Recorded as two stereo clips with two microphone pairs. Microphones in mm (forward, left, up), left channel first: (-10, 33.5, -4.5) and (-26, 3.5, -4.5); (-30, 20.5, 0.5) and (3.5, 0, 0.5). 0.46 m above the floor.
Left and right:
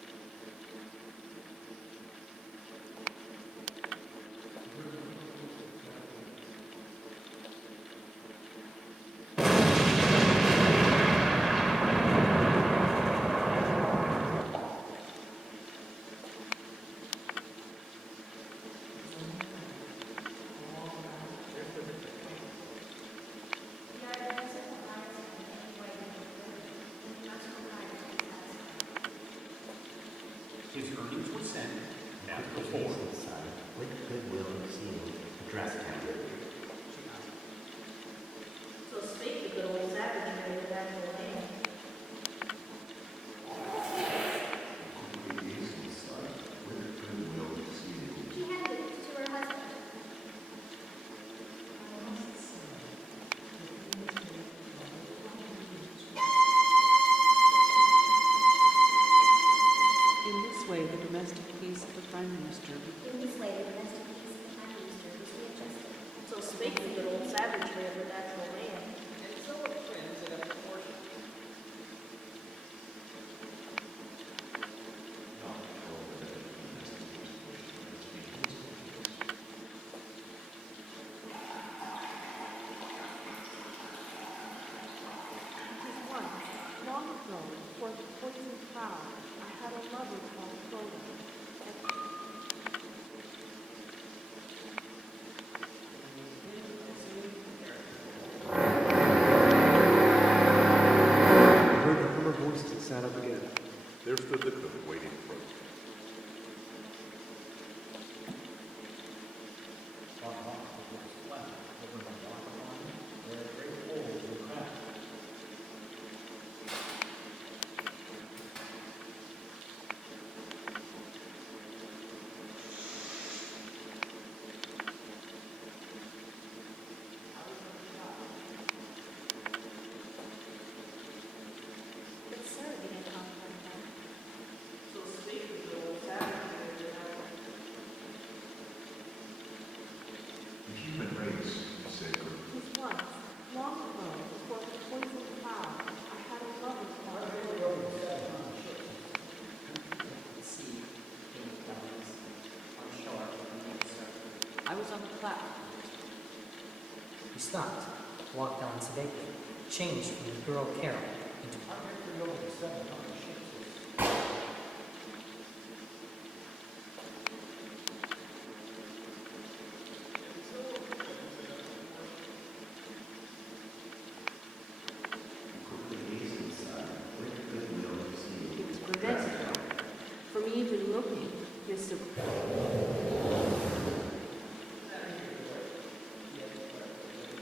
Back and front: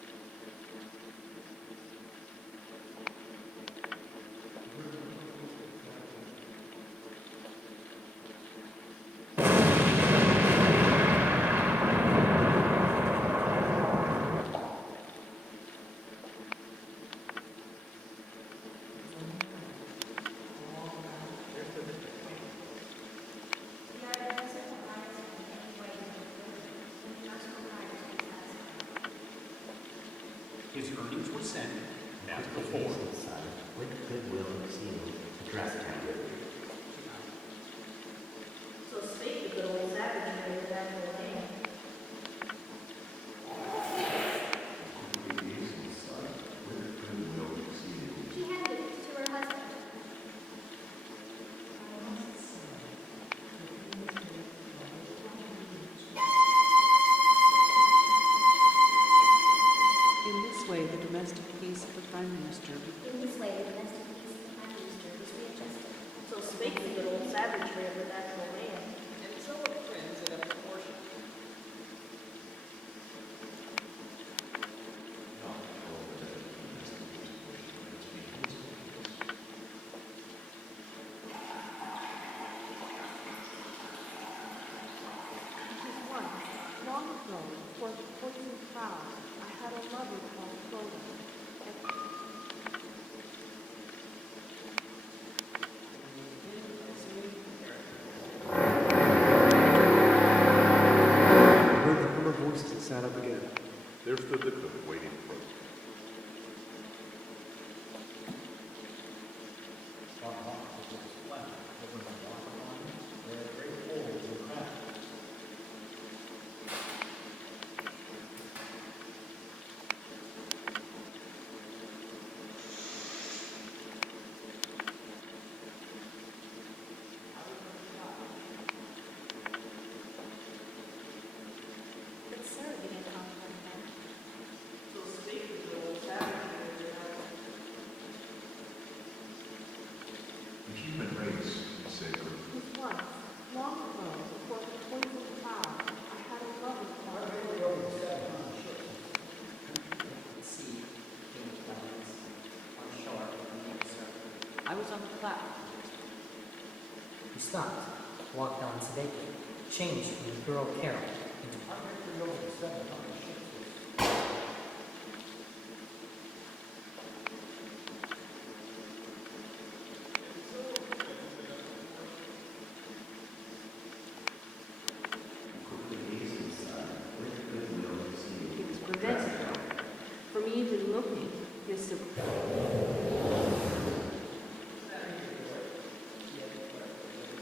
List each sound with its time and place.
4.7 s a man speaking: 15° left, 4 m
9.4 s an explosion: 35° right, 0.6 m
14.5 s a pop: 120° left, 1.7 m
18.9 s a woman speaking: 70° left, 3 m
21.5 s a man speaking: 160° right, 1.4 m
23.9 s a woman speaking: 50° left, 4 m
30.7 s a man speaking: 135° right, 1.5 m
32.2 s a man speaking: 75° right, 1.5 m
36.0 s a man speaking: 10° right, 2.5 m
38.9 s a woman speaking: 125° left, 4.5 m
43.4 s a zipper: 175° right, 1.6 m
44.8 s a man speaking: 140° left, 3 m
48.3 s a woman speaking: 25° left, 1.5 m
51.8 s a woman speaking: 140° left, 3.5 m
56.2 s a violin: 5° left, 0.9 m
60.2 s a woman speaking: 130° right, 0.7 m
63.0 s a woman speaking: 160° right, 2 m
66.3 s a woman speaking: 160° left, 1.3 m
69.2 s a man speaking: 50° left, 1.2 m
75.3 s a man speaking: straight behind, 3 m
81.3 s dripping: 95° left, 3 m
85.7 s a woman speaking: 75° right, 0.8 m
91.8 s a piano: straight ahead, 2 m
95.9 s a man speaking: 165° right, 1.7 m
97.9 s a drill: 160° left, 1.9 m
101.7 s a man speaking: 50° left, 0.8 m
104.0 s a man speaking: 25° right, 0.7 m
108.3 s a thud: 155° right, 0.7 m
110.2 s a man speaking: 160° right, 2 m
116.6 s crushing: 5° right, 2.5 m
122.5 s tearing paper: 165° right, 4.5 m
127.3 s a man speaking: 100° left, 4 m
132.3 s a woman speaking: 25° left, 1.2 m
134.9 s a woman speaking: 90° left, 3 m
136.2 s a thud: 25° left, 1.1 m
140.7 s a man speaking: 40° left, 2.5 m
142.4 s a woman speaking: 150° left, 1.0 m
147.1 s a man speaking: 130° right, 1.5 m
150.3 s a man speaking: 175° left, 2.5 m
154.7 s a man speaking: 65° right, 0.7 m
157.3 s a man speaking: 160° left, 1.3 m
161.7 s a man speaking: 150° left, 2.5 m
164.0 s a gunshot: 130° right, 1.8 m
170.2 s a man speaking: 5° left, 2.5 m
175.5 s a man speaking: 165° left, 4.5 m
178.6 s a woman speaking: 120° left, 0.9 m
182.2 s a zipper: 105° left, 4 m
184.6 s a man speaking: 115° left, 3.5 m